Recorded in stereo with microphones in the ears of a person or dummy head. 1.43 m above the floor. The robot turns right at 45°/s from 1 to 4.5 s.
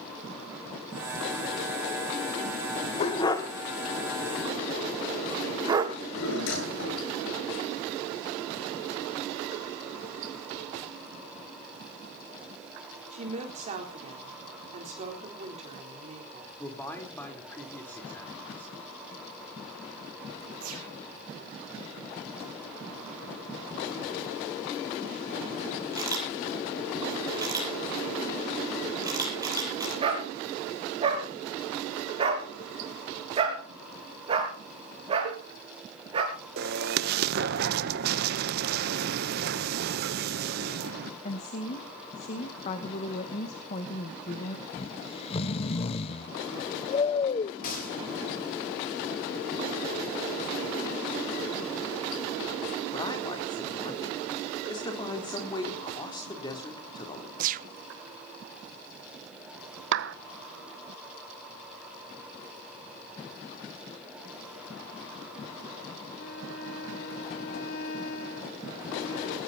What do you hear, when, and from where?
3.0 s a dog barking: 40° left (ahead or behind), 2 m; by 6.0 s 20° right (ahead or behind), 2 m
5.9 s a drawer: 80° left, 8.5 m
13.1 s a woman speaking: 35° right (ahead or behind), 4 m
16.6 s a man speaking: 15° left (ahead or behind), 4 m
20.6 s a gunshot: 50° right (ahead or behind), 5.5 m
25.9 s a camera shutter: 20° right (ahead or behind), 10 m
30.0 s a dog barking: 30° right (ahead or behind), 6 m
35.2 s a cowbell: 55° right (ahead or behind), 5 m
36.6 s an explosion: 60° right (ahead or behind), 0.7 m
41.2 s a woman speaking: 45° left (ahead or behind), 1.8 m
44.8 s snoring: 35° left (ahead or behind), 0.5 m
47.6 s a gunshot: 55° left (ahead or behind), 6.5 m
52.9 s a man speaking: 30° left (ahead or behind), 3.5 m
57.4 s a gunshot: 55° right (ahead or behind), 0.9 m
59.9 s a clap: 75° right (ahead or behind), 1.1 m
66.2 s a violin: 50° left (ahead or behind), 1.9 m